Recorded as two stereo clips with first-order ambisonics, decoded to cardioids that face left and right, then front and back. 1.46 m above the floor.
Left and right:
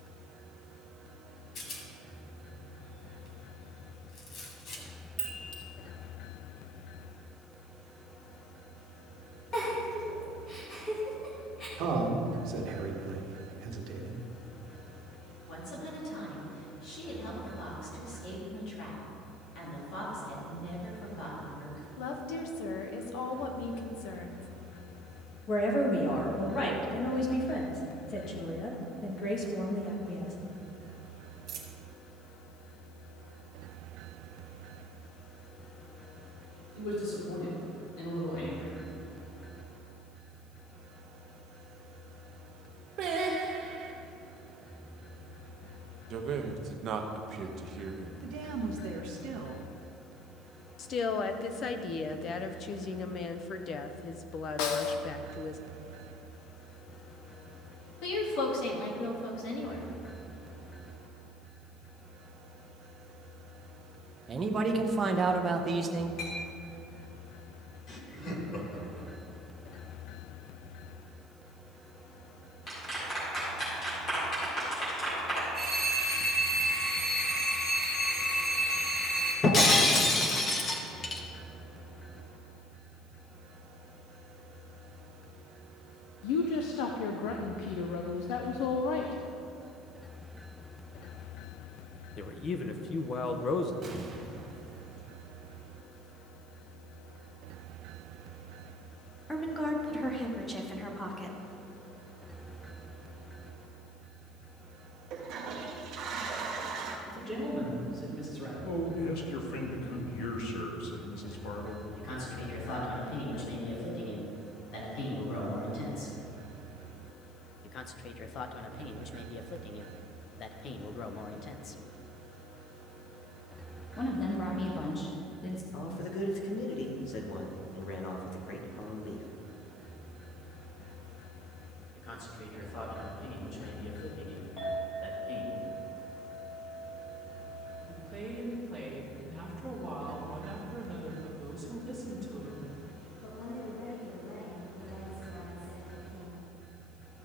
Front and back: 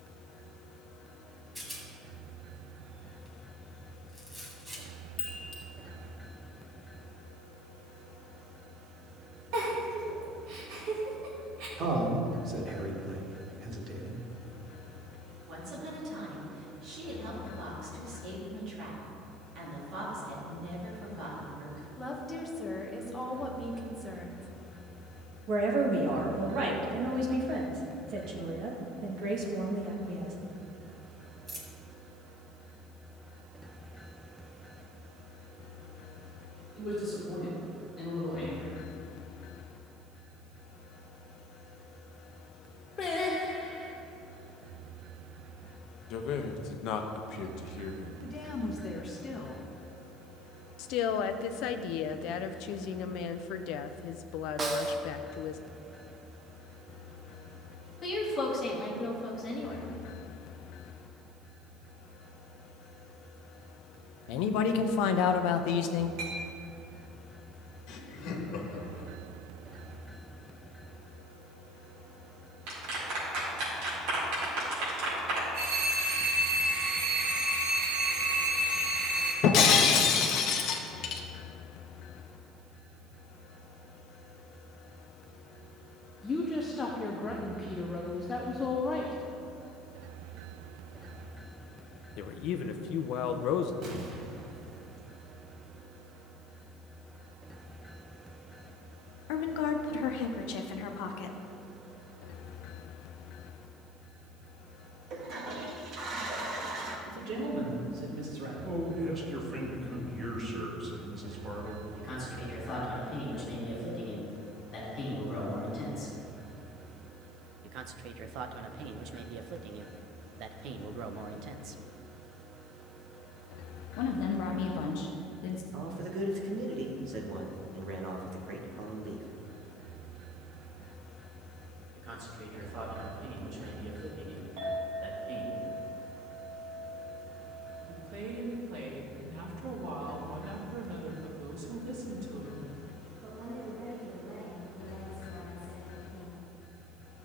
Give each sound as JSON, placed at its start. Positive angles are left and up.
{"t": 1.6, "sound": "a rattle", "azimuth_deg": 100, "distance_m": 1.6}
{"t": 5.2, "sound": "a chime", "azimuth_deg": -55, "distance_m": 1.6}
{"t": 9.5, "sound": "a giggle", "azimuth_deg": 160, "distance_m": 2.5}
{"t": 11.8, "sound": "a man speaking", "azimuth_deg": -125, "distance_m": 1.5}
{"t": 15.5, "sound": "a woman speaking", "azimuth_deg": 130, "distance_m": 3.0}
{"t": 22.0, "sound": "a woman speaking", "azimuth_deg": 80, "distance_m": 1.1}
{"t": 25.5, "sound": "a woman speaking", "azimuth_deg": 140, "distance_m": 1.9}
{"t": 31.5, "sound": "a dropped coin", "azimuth_deg": -115, "distance_m": 1.6}
{"t": 36.8, "sound": "a man speaking", "azimuth_deg": 70, "distance_m": 3.5}
{"t": 43.0, "sound": "singing", "azimuth_deg": -60, "distance_m": 1.8}
{"t": 46.1, "sound": "a man speaking", "azimuth_deg": -35, "distance_m": 0.9}
{"t": 48.2, "sound": "a woman speaking", "azimuth_deg": -65, "distance_m": 1.2}
{"t": 50.8, "sound": "a woman speaking", "azimuth_deg": 30, "distance_m": 0.6}
{"t": 54.6, "sound": "a snare drum", "azimuth_deg": 110, "distance_m": 0.9}
{"t": 58.0, "sound": "a woman speaking", "azimuth_deg": 70, "distance_m": 2.0}
{"t": 64.3, "sound": "a man speaking", "azimuth_deg": -20, "distance_m": 0.7}
{"t": 66.2, "sound": "a clink", "azimuth_deg": 145, "distance_m": 2.5}
{"t": 67.9, "sound": "laughter", "azimuth_deg": 35, "distance_m": 1.7}
{"t": 72.7, "sound": "a clap", "azimuth_deg": 160, "distance_m": 4.0}
{"t": 75.5, "sound": "a phone ringing", "azimuth_deg": 170, "distance_m": 4.0}
{"t": 79.4, "sound": "breaking glass", "azimuth_deg": 30, "distance_m": 0.9}
{"t": 86.2, "sound": "a woman speaking", "azimuth_deg": 75, "distance_m": 0.7}
{"t": 92.2, "sound": "a man speaking", "azimuth_deg": 30, "distance_m": 0.7}
{"t": 93.8, "sound": "an explosion", "azimuth_deg": -155, "distance_m": 1.7}
{"t": 99.3, "sound": "a woman speaking", "azimuth_deg": 10, "distance_m": 1.1}
{"t": 105.1, "sound": "a toilet flushing", "azimuth_deg": -135, "distance_m": 1.3}
{"t": 107.1, "sound": "a man speaking", "azimuth_deg": 160, "distance_m": 3.0}
{"t": 108.6, "sound": "a man speaking", "azimuth_deg": 110, "distance_m": 1.6}
{"t": 112.0, "sound": "a man speaking", "azimuth_deg": 60, "distance_m": 3.5}
{"t": 117.6, "sound": "a man speaking", "azimuth_deg": 145, "distance_m": 0.8}
{"t": 124.0, "sound": "a woman speaking", "azimuth_deg": 20, "distance_m": 0.9}
{"t": 125.7, "sound": "a man speaking", "azimuth_deg": 130, "distance_m": 1.4}
{"t": 131.9, "sound": "a man speaking", "azimuth_deg": 135, "distance_m": 3.0}
{"t": 134.6, "sound": "a clink", "azimuth_deg": 165, "distance_m": 4.0}
{"t": 137.9, "sound": "a woman speaking", "azimuth_deg": -175, "distance_m": 2.5}
{"t": 143.2, "sound": "a woman speaking", "azimuth_deg": 120, "distance_m": 2.0}